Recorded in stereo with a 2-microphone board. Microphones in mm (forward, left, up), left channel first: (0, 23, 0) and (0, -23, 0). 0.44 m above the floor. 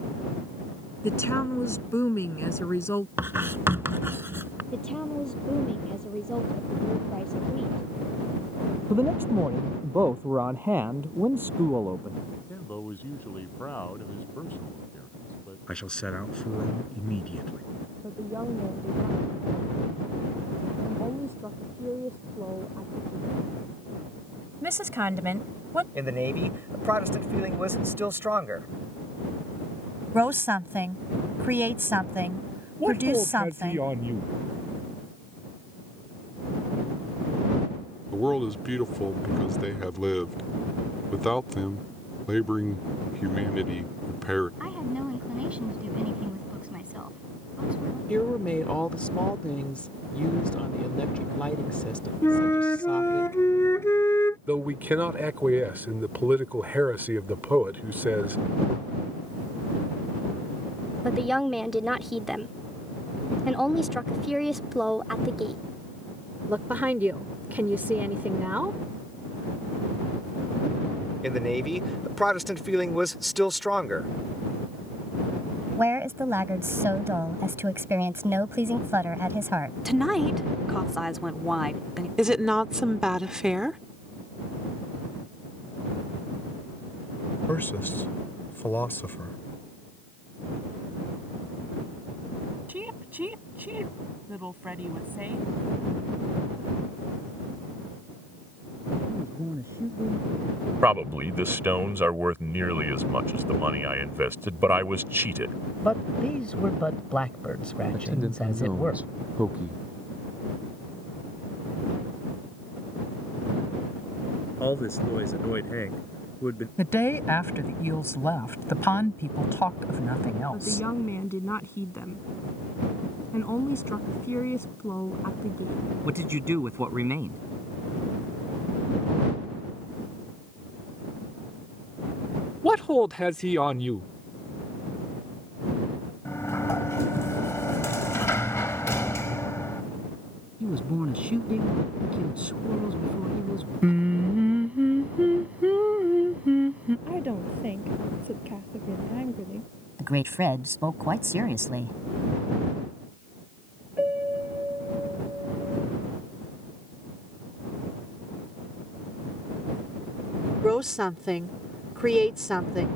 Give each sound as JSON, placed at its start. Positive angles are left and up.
{"t": 1.0, "sound": "a woman speaking", "side_deg": 80}
{"t": 3.2, "sound": "writing", "side_deg": -70}
{"t": 4.7, "sound": "a woman speaking", "side_deg": 15}
{"t": 8.9, "sound": "a man speaking", "side_deg": -55}
{"t": 12.5, "sound": "a man speaking", "side_deg": 40}
{"t": 15.7, "sound": "a man speaking", "side_deg": 25}
{"t": 18.0, "sound": "a woman speaking", "side_deg": -65}
{"t": 24.6, "sound": "a woman speaking", "side_deg": -65}
{"t": 25.9, "sound": "a man speaking", "side_deg": -60}
{"t": 30.1, "sound": "a woman speaking", "side_deg": -55}
{"t": 32.8, "sound": "a man speaking", "side_deg": -70}
{"t": 38.1, "sound": "a man speaking", "side_deg": 5}
{"t": 44.6, "sound": "a woman speaking", "side_deg": -30}
{"t": 48.1, "sound": "a woman speaking", "side_deg": 30}
{"t": 52.2, "sound": "a flute", "side_deg": 75}
{"t": 54.5, "sound": "a man speaking", "side_deg": -45}
{"t": 61.0, "sound": "a woman speaking", "side_deg": -5}
{"t": 66.5, "sound": "a woman speaking", "side_deg": -45}
{"t": 71.2, "sound": "a man speaking", "side_deg": 0}
{"t": 75.8, "sound": "a woman speaking", "side_deg": -65}
{"t": 79.8, "sound": "a woman speaking", "side_deg": -5}
{"t": 82.2, "sound": "a woman speaking", "side_deg": -15}
{"t": 87.5, "sound": "a man speaking", "side_deg": 50}
{"t": 92.7, "sound": "a woman speaking", "side_deg": -45}
{"t": 99.1, "sound": "a man speaking", "side_deg": -80}
{"t": 100.8, "sound": "a man speaking", "side_deg": -60}
{"t": 105.8, "sound": "a man speaking", "side_deg": 20}
{"t": 107.9, "sound": "a man speaking", "side_deg": -35}
{"t": 114.6, "sound": "a man speaking", "side_deg": 80}
{"t": 116.8, "sound": "a woman speaking", "side_deg": 70}
{"t": 120.5, "sound": "a woman speaking", "side_deg": 65}
{"t": 126.0, "sound": "a man speaking", "side_deg": -75}
{"t": 132.6, "sound": "a man speaking", "side_deg": 15}
{"t": 136.2, "sound": "a sliding door", "side_deg": 85}
{"t": 140.6, "sound": "a man speaking", "side_deg": -25}
{"t": 143.8, "sound": "singing", "side_deg": -40}
{"t": 147.1, "sound": "a woman speaking", "side_deg": -45}
{"t": 150.0, "sound": "a woman speaking", "side_deg": -70}
{"t": 154.0, "sound": "a piano", "side_deg": -40}
{"t": 160.6, "sound": "a woman speaking", "side_deg": -15}